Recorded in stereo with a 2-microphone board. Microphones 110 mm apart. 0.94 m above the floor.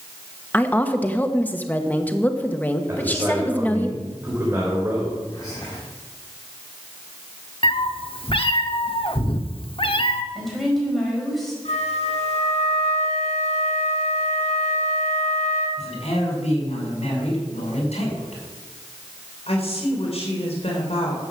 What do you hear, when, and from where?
0.5 s a woman speaking: 15° left (ahead or behind), 1.3 m
2.9 s a man speaking: 25° right (ahead or behind), 3.5 m
5.3 s whispering: 35° left (ahead or behind), 4 m
7.6 s a cat meowing: 55° left (ahead or behind), 0.9 m
10.3 s a woman speaking: centre (ahead or behind), 5 m
11.7 s a flute: 80° left, 4.5 m
15.8 s a man speaking: 75° left (ahead or behind), 6 m
19.5 s a woman speaking: 65° left (ahead or behind), 4 m